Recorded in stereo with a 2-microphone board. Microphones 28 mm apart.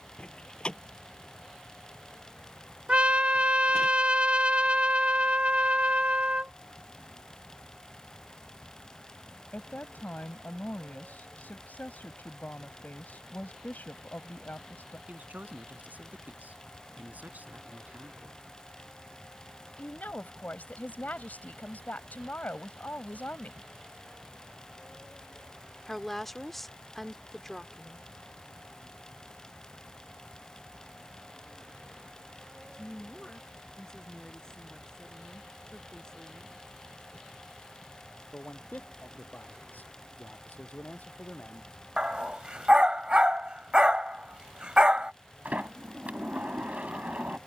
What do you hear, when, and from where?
0.2 s a door slam: 35° left (ahead or behind)
2.9 s a trumpet: 45° right (ahead or behind)
9.5 s a woman speaking: 75° left (ahead or behind)
15.1 s a man speaking: 70° right (ahead or behind)
19.8 s a woman speaking: 70° left (ahead or behind)
25.9 s a woman speaking: 5° left (ahead or behind)
32.7 s a woman speaking: 25° left (ahead or behind)
38.3 s a man speaking: 70° left (ahead or behind)
42.0 s a dog barking: 35° right (ahead or behind)
45.5 s a sliding door: 60° right (ahead or behind)